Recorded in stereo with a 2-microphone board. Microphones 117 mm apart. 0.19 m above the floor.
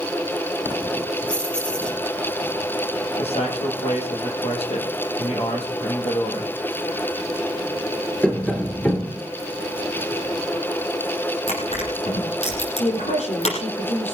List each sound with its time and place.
1.3 s keys jangling: 10° left (ahead or behind), 3.5 m
3.2 s a man speaking: 60° left (ahead or behind), 6.5 m
8.2 s tapping: 10° left (ahead or behind), 2.5 m
11.5 s crushing: 65° left (ahead or behind), 6.5 m
12.8 s a woman speaking: 70° left (ahead or behind), 8 m